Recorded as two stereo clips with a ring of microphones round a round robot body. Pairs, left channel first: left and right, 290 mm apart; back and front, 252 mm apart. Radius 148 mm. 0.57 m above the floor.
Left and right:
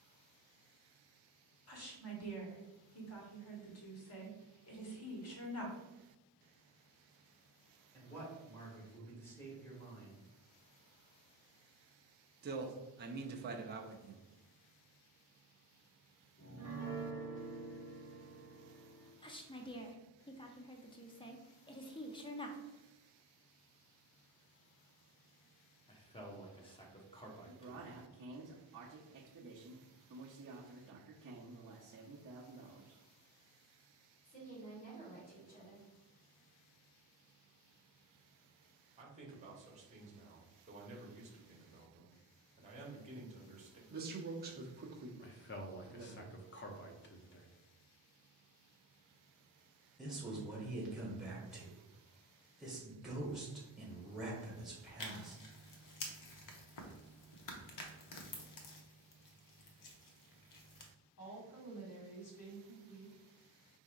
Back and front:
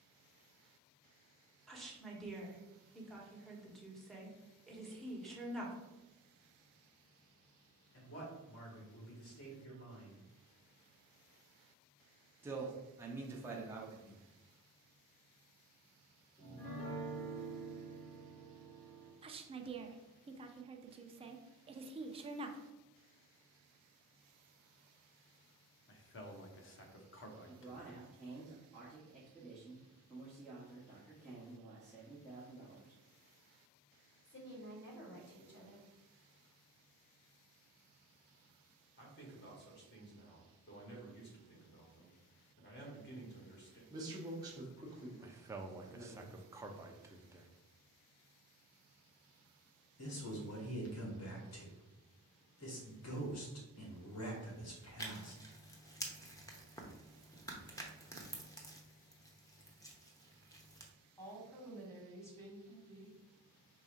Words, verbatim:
"Hush, my dear," he thought he heard the Jew say. "It is he, sure enough." "And what, Margaret, will be the state of your mind?" "Still, I mean to fight it out with you." "Hush, my dear," he thought he heard the Jew say. "It is he, sure enough." I fell like a sack of carbide. Brought out Kane's Arctic expedition, from which he offered Doctor Kane the last seventy thousand dollars. Sidney and I never write to each other. I think about such things now, though I never used to think about them, and I am beginning to understand. Mister Monksmith quickly... I fell like a sack of carbide to the deck. This was what he had come back to. This ghost and wreck of his past. All preliminaries being complete,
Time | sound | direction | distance
1.7 | a woman speaking | 90° left | 1.5 m
7.9 | a man speaking | 170° left | 2 m
12.4 | a man speaking | 75° right | 0.7 m
16.4 | a piano | 130° left | 1.7 m
19.2 | a woman speaking | 35° left | 0.6 m
25.9 | a man speaking | 160° left | 0.9 m
27.5 | a man speaking | 90° right | 0.9 m
34.2 | a woman speaking | 145° left | 2 m
39.0 | a man speaking | 150° right | 1.3 m
43.9 | a man speaking | 65° right | 1.0 m
45.2 | a man speaking | 75° left | 0.7 m
50.0 | a man speaking | straight behind | 1.7 m
55.0 | tearing paper | 105° left | 0.9 m
61.2 | a woman speaking | 105° left | 1.9 m